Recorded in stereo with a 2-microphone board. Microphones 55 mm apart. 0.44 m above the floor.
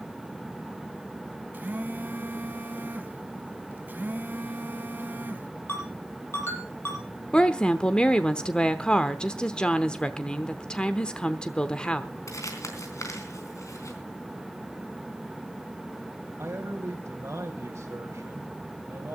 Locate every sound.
1.5 s a phone buzzing: 35° right (ahead or behind), 1.1 m
5.7 s a ringtone: 45° left (ahead or behind), 5 m
7.3 s a woman speaking: 15° left (ahead or behind), 0.9 m
12.3 s crumpling: 75° left (ahead or behind), 4 m
16.4 s a man speaking: 50° right (ahead or behind), 2.5 m